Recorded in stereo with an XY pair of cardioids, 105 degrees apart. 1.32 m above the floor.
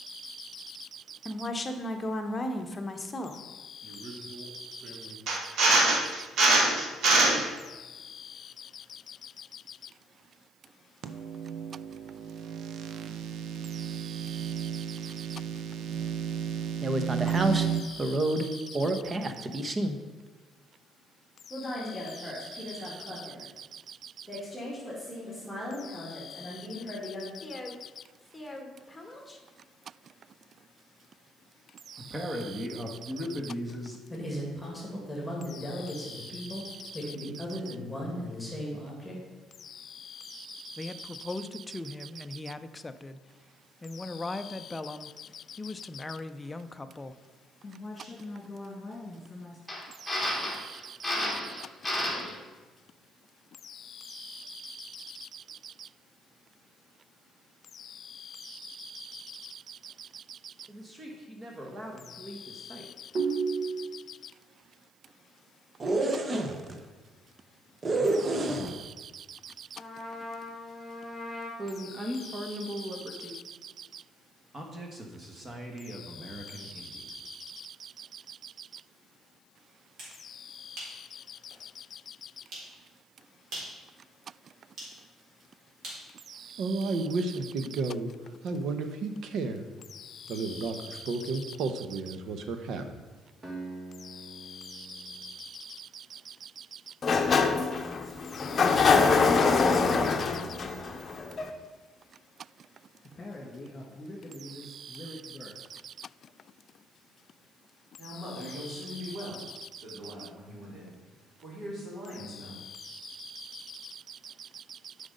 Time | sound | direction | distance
1.2 | a woman speaking | 25° left | 1.0 m
3.8 | a man speaking | 50° right | 2 m
5.3 | a drill | 65° right | 1.5 m
11.0 | a microwave | 65° right | 0.5 m
16.8 | a man speaking | 30° right | 0.9 m
21.5 | a woman speaking | 5° right | 2.5 m
27.4 | a woman speaking | 10° left | 1.6 m
32.0 | a man speaking | 25° right | 1.7 m
34.1 | a man speaking | 5° left | 2.5 m
40.8 | a man speaking | 15° left | 0.5 m
47.6 | a woman speaking | 25° left | 1.9 m
49.7 | a drill | straight ahead | 2.5 m
60.7 | a woman speaking | 25° right | 1.2 m
63.1 | a ringtone | 55° right | 0.8 m
65.8 | a zipper | 35° right | 0.8 m
69.8 | a trumpet | straight ahead | 2 m
71.6 | a woman speaking | 25° right | 1.6 m
74.5 | a man speaking | 30° right | 1.4 m
80.0 | a finger snap | 60° right | 4 m
86.6 | a man speaking | 70° right | 0.9 m
93.4 | a guitar | 40° right | 2 m
97.0 | a sliding door | 40° left | 0.8 m
103.0 | a man speaking | 30° left | 1.8 m
108.0 | a man speaking | 50° right | 4 m